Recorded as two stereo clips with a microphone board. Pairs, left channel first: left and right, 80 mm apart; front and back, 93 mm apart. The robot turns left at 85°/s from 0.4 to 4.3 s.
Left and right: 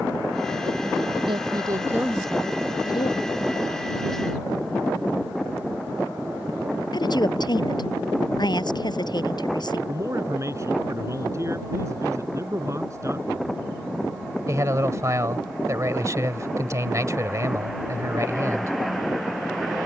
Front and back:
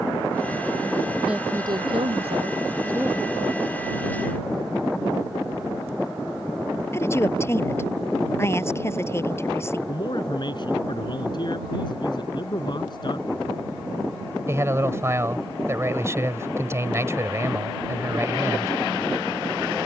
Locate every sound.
1.3 s a woman speaking: 100° right; by 3.3 s 90° left
6.9 s a woman speaking: 60° left
9.9 s a man speaking: 40° right
14.5 s a man speaking: 130° right